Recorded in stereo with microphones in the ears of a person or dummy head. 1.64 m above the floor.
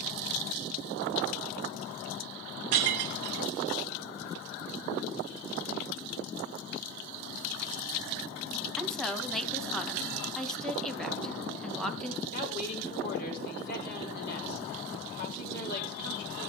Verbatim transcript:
And so, late this autumn, I stood erect and walked into... Without waiting for orders, they sat down in the nest, crossing their legs comfortably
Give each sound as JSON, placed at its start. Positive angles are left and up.
{"t": 2.7, "sound": "breaking glass", "side_deg": -50, "distance_m": 1.4}
{"t": 8.8, "sound": "a woman speaking", "side_deg": 10, "distance_m": 2.0}
{"t": 12.2, "sound": "a woman speaking", "side_deg": 70, "distance_m": 6.5}